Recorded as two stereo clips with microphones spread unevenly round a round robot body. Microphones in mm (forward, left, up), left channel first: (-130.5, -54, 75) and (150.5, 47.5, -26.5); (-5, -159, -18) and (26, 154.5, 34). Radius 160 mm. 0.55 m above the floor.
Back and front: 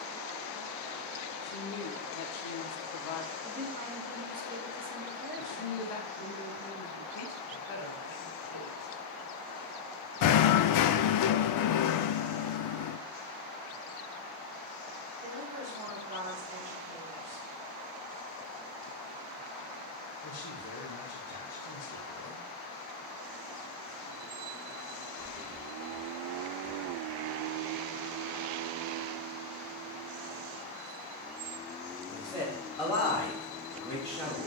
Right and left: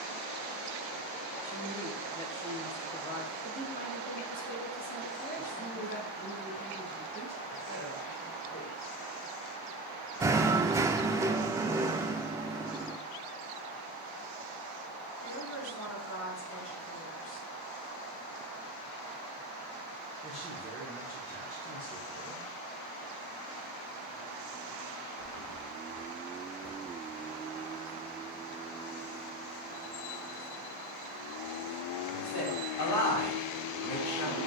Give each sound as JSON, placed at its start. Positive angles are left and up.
{"t": 1.4, "sound": "a woman speaking", "azimuth_deg": -175, "distance_m": 2.0}
{"t": 3.4, "sound": "a woman speaking", "azimuth_deg": -35, "distance_m": 3.0}
{"t": 5.4, "sound": "a woman speaking", "azimuth_deg": -155, "distance_m": 5.5}
{"t": 10.2, "sound": "knocking", "azimuth_deg": 170, "distance_m": 0.6}
{"t": 15.2, "sound": "a woman speaking", "azimuth_deg": -45, "distance_m": 5.5}
{"t": 20.2, "sound": "a man speaking", "azimuth_deg": -175, "distance_m": 4.5}
{"t": 25.2, "sound": "a thud", "azimuth_deg": -130, "distance_m": 3.0}
{"t": 32.1, "sound": "a man speaking", "azimuth_deg": -65, "distance_m": 3.5}